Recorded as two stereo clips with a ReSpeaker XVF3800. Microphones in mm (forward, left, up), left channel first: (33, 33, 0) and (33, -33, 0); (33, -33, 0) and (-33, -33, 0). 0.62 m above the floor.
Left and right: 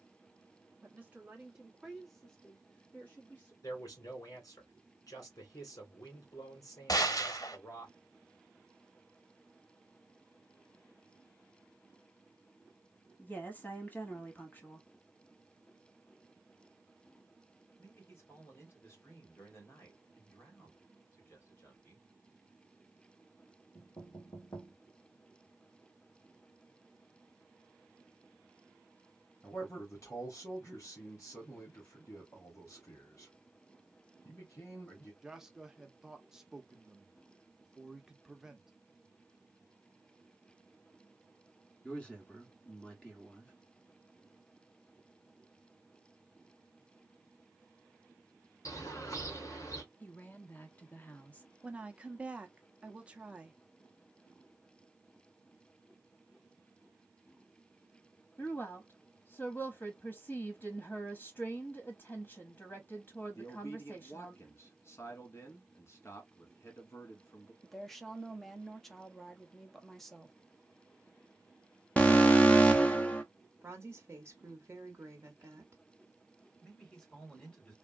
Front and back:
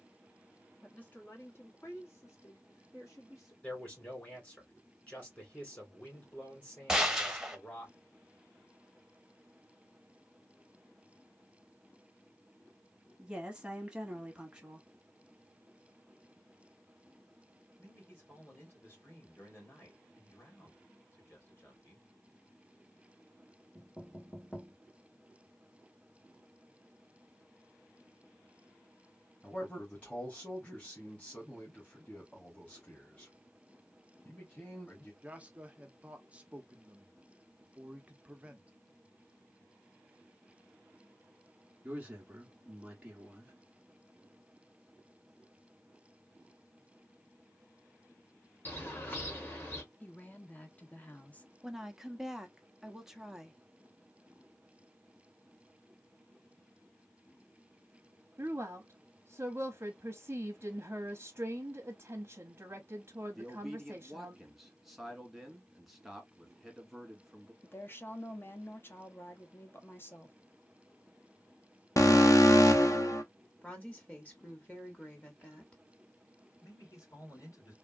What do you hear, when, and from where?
0.8 s a woman speaking: 60° right, 1.2 m; by 3.5 s 30° left, 2 m
3.6 s a man speaking: 60° left, 2 m
6.9 s a gunshot: 100° left, 0.6 m
13.2 s a woman speaking: 115° left, 1.0 m
17.8 s a man speaking: 45° left, 2.0 m
23.8 s knocking: 65° left, 2 m
29.4 s a man speaking: 60° left, 1.6 m
35.2 s a man speaking: 160° right, 0.7 m
41.8 s a man speaking: 145° left, 1.2 m
48.6 s a bird: 55° left, 1.3 m
50.0 s a woman speaking: 45° left, 0.6 m
51.6 s a woman speaking: 110° right, 0.6 m
58.4 s a woman speaking: 140° left, 0.7 m
63.4 s a man speaking: 95° left, 1.2 m
67.6 s a woman speaking: 5° left, 0.7 m
72.0 s an alarm: 20° left, 0.7 m
73.6 s a woman speaking: 60° right, 1.2 m
76.6 s a man speaking: 15° left, 2.5 m